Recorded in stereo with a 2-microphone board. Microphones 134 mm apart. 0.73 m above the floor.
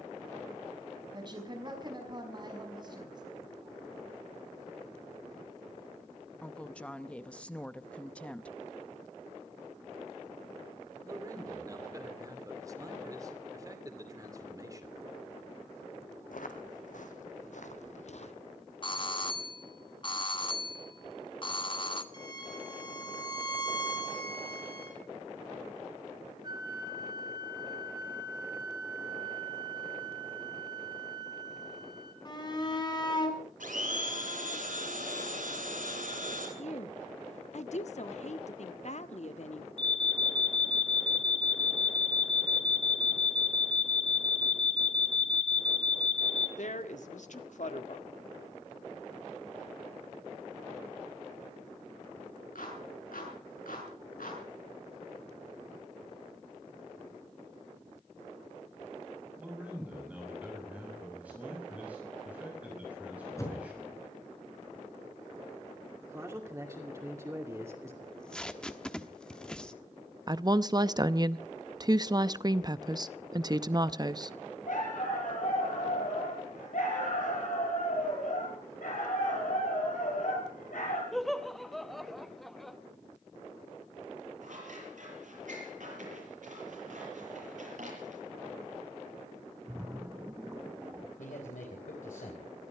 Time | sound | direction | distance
1.1 | a woman speaking | 30° right (ahead or behind) | 5.5 m
6.4 | a woman speaking | 10° left (ahead or behind) | 0.7 m
11.1 | a man speaking | 25° right (ahead or behind) | 2.5 m
16.3 | footsteps | 70° left (ahead or behind) | 2 m
18.8 | a doorbell | 35° left (ahead or behind) | 1.2 m
22.1 | a violin | 30° left (ahead or behind) | 3 m
26.4 | a flute | 30° right (ahead or behind) | 2.5 m
32.2 | a shout | 35° left (ahead or behind) | 4 m
33.6 | a blender | 80° right | 6.5 m
36.6 | a woman speaking | 55° left (ahead or behind) | 1.1 m
39.8 | an alarm | 5° left (ahead or behind) | 1.1 m
46.6 | a woman speaking | 65° left (ahead or behind) | 1.8 m
52.5 | a clap | 85° left | 7 m
59.4 | a man speaking | 10° right (ahead or behind) | 6 m
63.4 | a whoosh | 25° left (ahead or behind) | 5.5 m
66.0 | a man speaking | 20° right (ahead or behind) | 2.5 m
68.0 | tape being pulled | 5° left (ahead or behind) | 1.1 m
70.3 | a woman speaking | 30° right (ahead or behind) | 0.6 m
74.7 | a dog barking | 75° left (ahead or behind) | 6.5 m
81.1 | laughter | centre (ahead or behind) | 1.1 m
84.4 | scissors | 65° right (ahead or behind) | 8 m
89.7 | a splash | 15° right (ahead or behind) | 0.7 m
91.2 | a man speaking | 70° left (ahead or behind) | 3.5 m